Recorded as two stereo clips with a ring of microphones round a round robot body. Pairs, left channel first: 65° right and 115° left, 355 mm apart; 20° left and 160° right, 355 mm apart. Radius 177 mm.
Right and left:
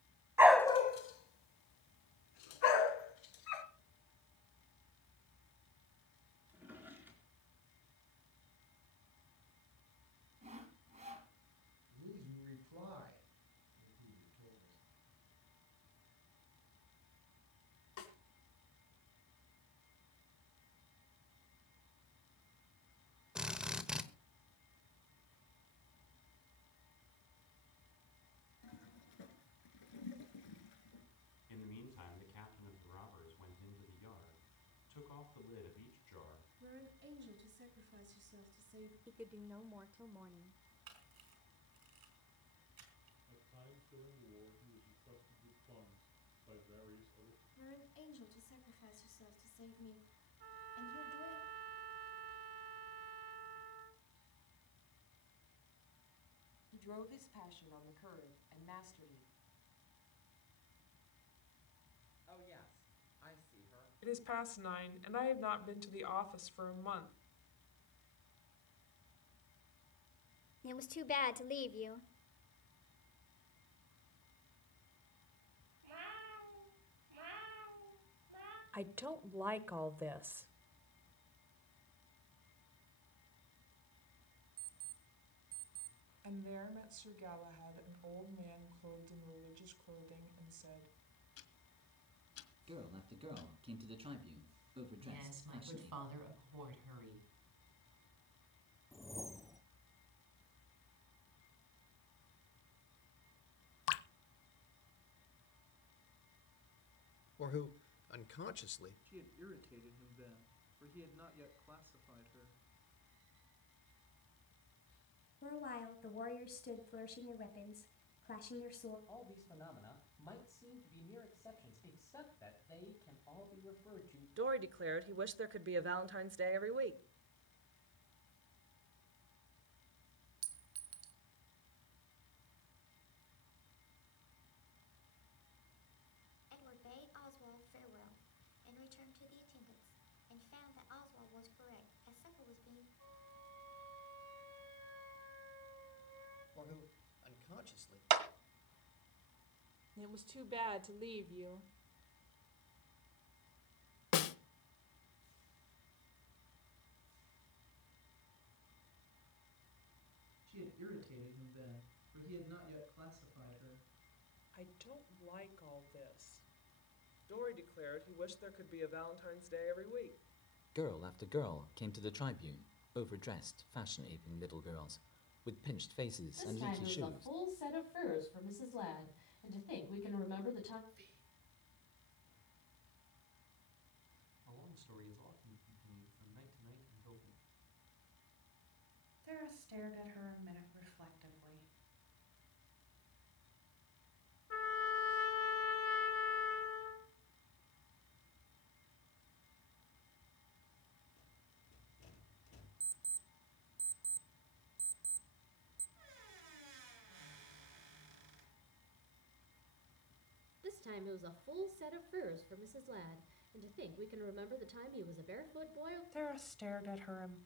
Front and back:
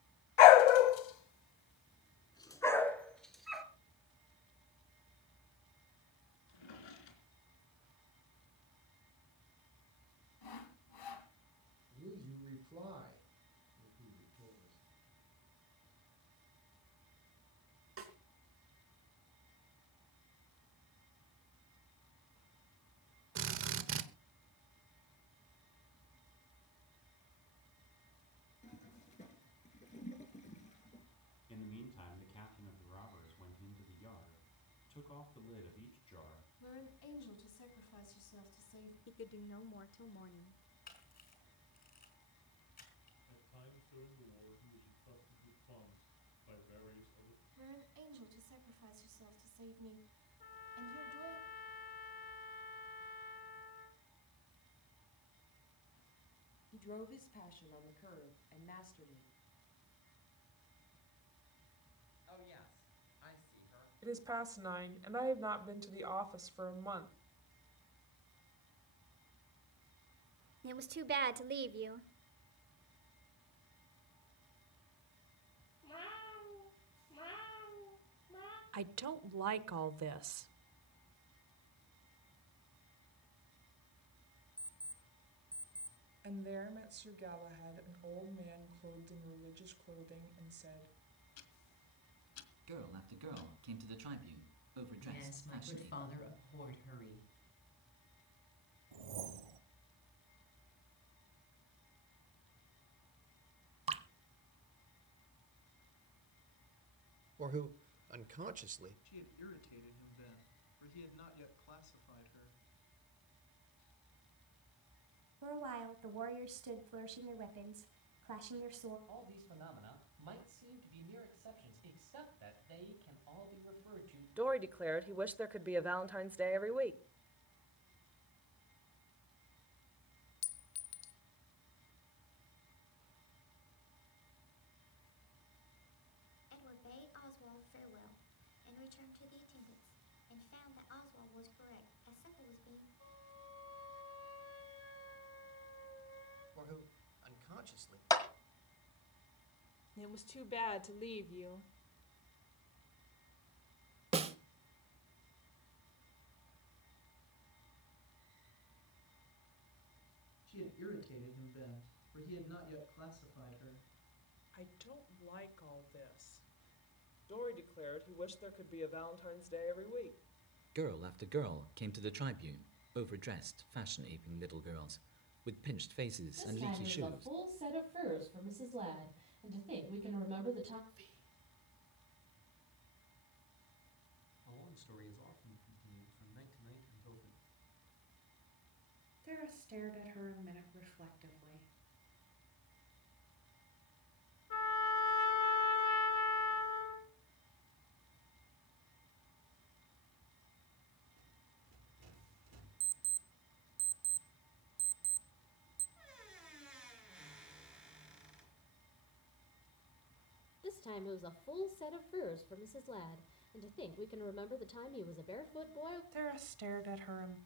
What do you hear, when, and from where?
0.4 s a dog barking: 30° left, 0.8 m; by 3.7 s 70° right, 2.5 m
6.5 s a drawer: 30° left, 3.5 m
10.4 s sawing: 40° left, 1.9 m
11.9 s a man speaking: 125° left, 7 m
18.0 s a snare drum: 105° right, 4 m
23.4 s a drill: 160° right, 1.3 m
28.6 s a toilet flushing: 50° right, 3 m
31.5 s a man speaking: 50° right, 4 m
36.6 s a woman speaking: 55° left, 3 m
39.1 s a woman speaking: 30° left, 0.9 m
40.9 s a camera shutter: 85° left, 4.5 m
43.3 s a man speaking: 35° left, 8 m
47.6 s a woman speaking: 120° right, 3 m
50.4 s a trumpet: 90° left, 1.1 m
56.7 s a woman speaking: 40° right, 3 m
62.3 s a woman speaking: 15° left, 5.5 m
64.0 s a woman speaking: 80° right, 1.9 m
70.6 s a woman speaking: 120° right, 0.9 m
75.8 s a cat meowing: 100° left, 5 m
78.7 s a woman speaking: 165° right, 1.1 m
84.6 s an alarm clock: 115° left, 1.9 m
86.2 s a woman speaking: 145° left, 2.5 m
91.4 s ticking: 20° right, 1.8 m
92.7 s a man speaking: 175° right, 3 m
95.0 s a woman speaking: 85° left, 4 m
98.9 s a whoosh: 160° right, 1.9 m
103.9 s dripping: 85° right, 0.6 m
107.4 s a man speaking: 105° right, 1.0 m
109.0 s a man speaking: 30° left, 3.5 m
115.4 s a woman speaking: 130° right, 2 m
119.1 s a man speaking: 150° right, 2.5 m
124.4 s a woman speaking: 120° left, 0.9 m
130.4 s a clink: 65° left, 1.1 m
136.5 s a woman speaking: 25° right, 2.5 m
143.0 s a flute: 75° left, 2.5 m
146.6 s a man speaking: 135° right, 2 m
148.1 s a clap: 100° left, 1.6 m
150.0 s a woman speaking: 65° left, 1.1 m
154.1 s a snare drum: 85° right, 0.8 m
160.5 s a man speaking: 70° left, 8 m
164.5 s a woman speaking: 15° right, 1.6 m
167.3 s a woman speaking: 35° right, 1.5 m
170.8 s a man speaking: 135° right, 0.9 m
176.4 s a woman speaking: 90° right, 3 m
180.9 s whispering: 165° left, 1.5 m
184.4 s a man speaking: 75° left, 3 m
189.2 s a woman speaking: 135° left, 6.5 m
194.5 s a trumpet: 20° right, 3 m
201.1 s a rattle: 115° right, 6 m
202.8 s an alarm clock: 170° right, 0.5 m
206.0 s a squeak: 115° left, 4 m
210.6 s a woman speaking: 85° left, 1.2 m
216.1 s a woman speaking: 155° right, 2.0 m